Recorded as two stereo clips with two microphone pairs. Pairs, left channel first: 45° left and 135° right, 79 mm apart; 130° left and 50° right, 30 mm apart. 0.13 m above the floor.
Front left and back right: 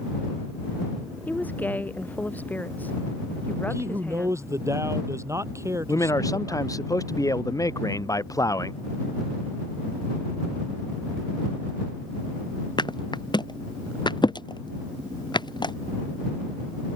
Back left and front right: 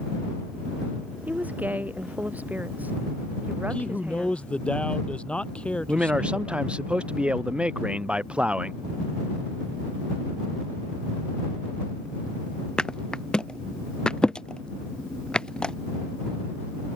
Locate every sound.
1.3 s a woman speaking: 20° right
3.7 s a man speaking: straight behind
5.9 s a man speaking: 5° left
12.8 s a thud: 65° left